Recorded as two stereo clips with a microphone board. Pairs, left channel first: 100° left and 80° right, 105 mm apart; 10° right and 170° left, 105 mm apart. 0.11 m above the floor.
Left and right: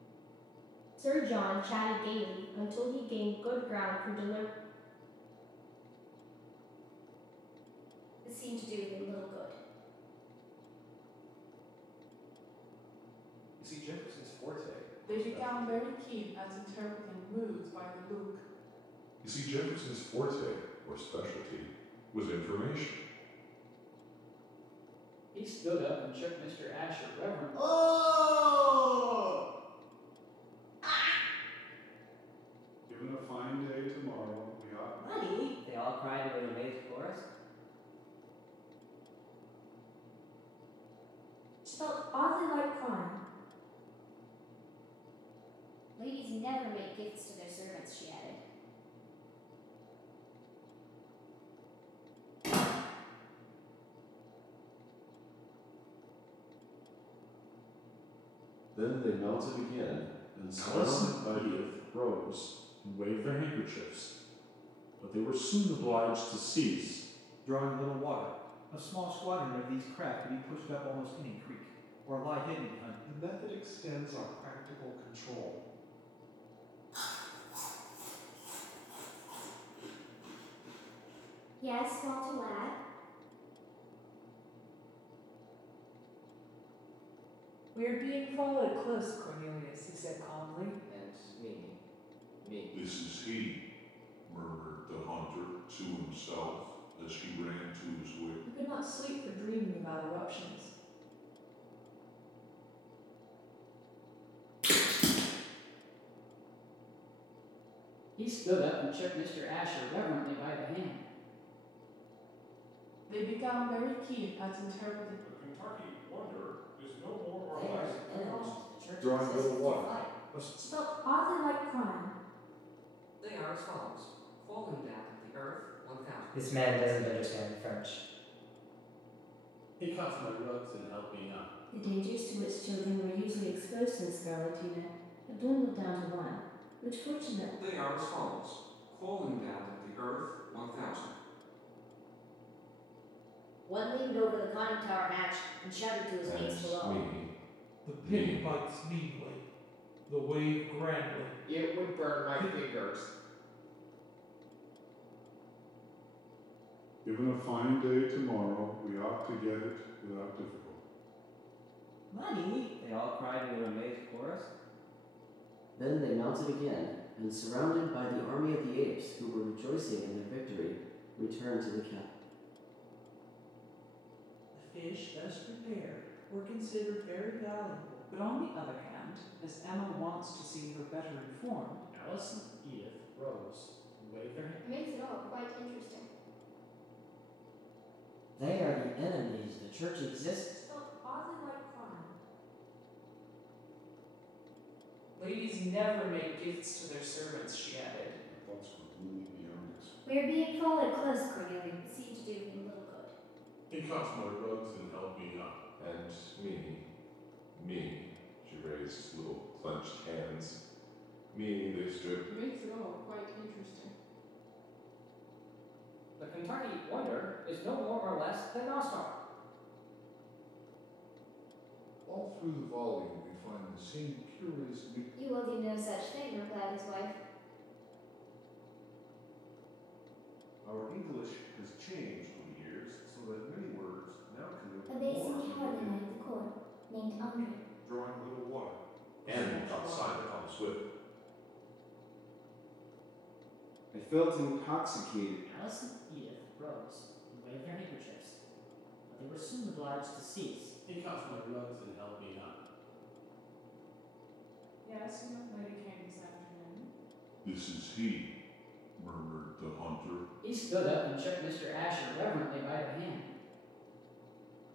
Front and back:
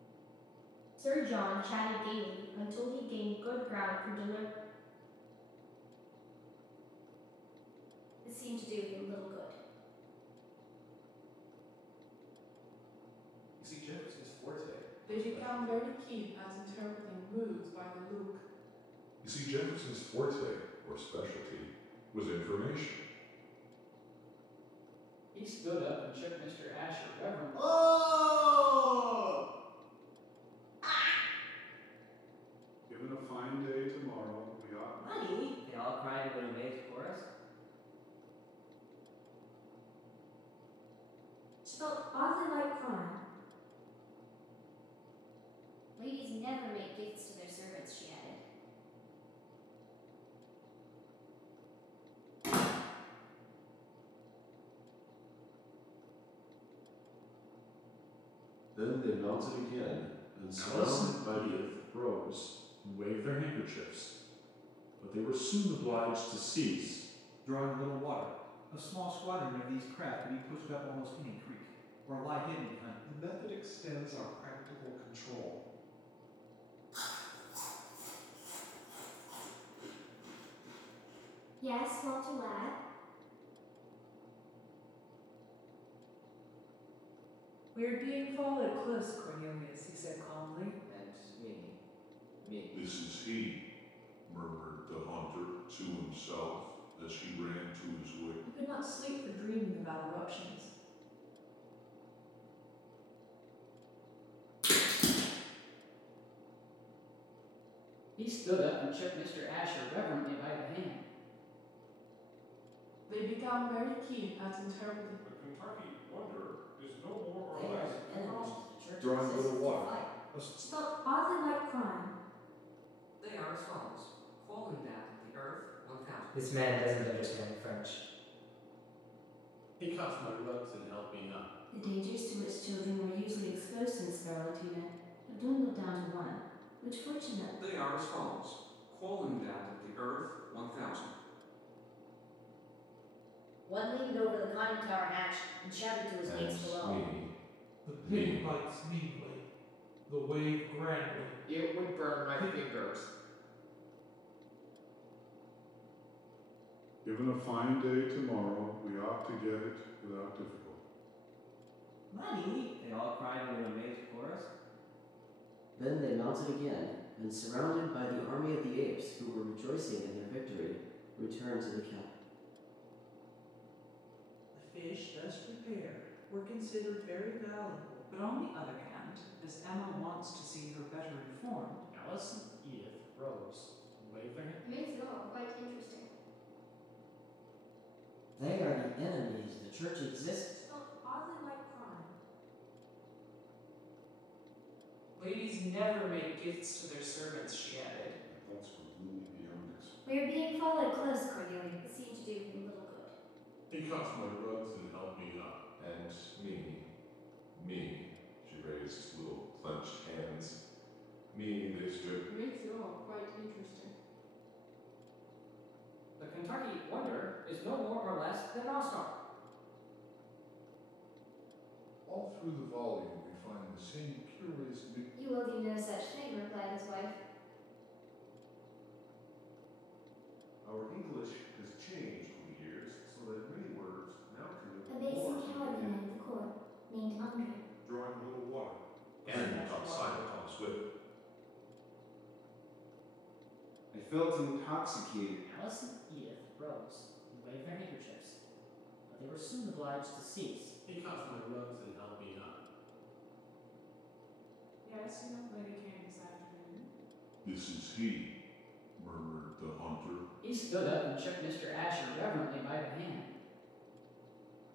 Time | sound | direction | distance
1.0 | a woman speaking | 130° left | 1.1 m
8.2 | a woman speaking | 175° right | 1.6 m
13.6 | a man speaking | 40° right | 1.1 m
15.1 | a woman speaking | 20° right | 1.8 m
19.2 | a man speaking | 145° left | 1.4 m
25.3 | a man speaking | 145° right | 1.2 m
27.5 | a shout | 65° right | 1.3 m
30.8 | laughter | 135° left | 1.4 m
32.9 | a man speaking | 5° right | 1.4 m
35.0 | a man speaking | 60° left | 1.4 m
41.6 | a woman speaking | 170° right | 1.4 m
46.0 | a woman speaking | 105° left | 1.4 m
52.4 | a door slam | 165° left | 0.8 m
58.7 | a man speaking | 65° left | 1.6 m
60.6 | a man speaking | 105° left | 1.2 m
67.5 | a man speaking | 145° right | 1.4 m
73.0 | a man speaking | 65° right | 1.9 m
76.9 | chewing | 150° right | 1.1 m
81.6 | a woman speaking | 55° left | 1.4 m
87.8 | a woman speaking | 75° right | 1.4 m
90.9 | a man speaking | 35° left | 1.4 m
92.7 | a man speaking | 5° left | 1.4 m
98.5 | a woman speaking | 90° right | 1.4 m
104.6 | a crack | 10° right | 0.8 m
108.2 | a man speaking | 50° right | 1.6 m
113.1 | a woman speaking | 25° right | 1.3 m
115.2 | a man speaking | 10° left | 1.7 m
117.5 | a man speaking | 75° right | 1.7 m
119.0 | a man speaking | 35° left | 1.4 m
120.6 | a woman speaking | 85° right | 1.8 m
123.2 | a man speaking | 60° right | 1.8 m
126.3 | a man speaking | 175° right | 1.3 m
129.8 | a man speaking | 110° right | 1.8 m
131.7 | a woman speaking | 40° right | 1.2 m
137.6 | a man speaking | straight ahead | 1.7 m
143.7 | a woman speaking | 10° right | 1.5 m
146.2 | a man speaking | 115° right | 1.3 m
147.9 | a man speaking | 170° right | 1.8 m
151.5 | a woman speaking | 105° right | 1.4 m
157.1 | a man speaking | 35° right | 1.4 m
162.1 | a man speaking | 125° left | 1.1 m
165.8 | a man speaking | 95° left | 1.3 m
174.5 | a woman speaking | 35° left | 1.6 m
178.1 | a woman speaking | 115° left | 1.4 m
181.9 | a man speaking | 70° left | 1.1 m
184.6 | a woman speaking | 25° right | 2.0 m
188.4 | a man speaking | 150° right | 1.4 m
190.5 | a woman speaking | 25° right | 1.9 m
195.2 | a woman speaking | 100° right | 1.3 m
198.3 | a man speaking | 15° right | 1.6 m
200.1 | a woman speaking | 110° right | 1.1 m
201.8 | a woman speaking | 60° right | 1.2 m
203.7 | a man speaking | 5° left | 1.6 m
205.8 | a man speaking | 140° right | 1.3 m
212.3 | a woman speaking | 55° right | 1.3 m
216.2 | a man speaking | 10° right | 1.9 m
222.1 | a man speaking | 50° right | 1.8 m
225.2 | a woman speaking | 20° left | 1.4 m
230.6 | a man speaking | 40° left | 1.7 m
234.9 | a woman speaking | 80° right | 1.1 m
237.9 | a man speaking | 60° right | 1.6 m
239.2 | a man speaking | 90° right | 1.2 m
243.9 | a man speaking | 115° left | 1.2 m
245.5 | a man speaking | 155° right | 1.5 m
250.9 | a man speaking | 85° right | 1.6 m
254.8 | a woman speaking | 95° right | 1.5 m
257.4 | a man speaking | 140° left | 1.2 m
260.4 | a man speaking | 25° right | 1.9 m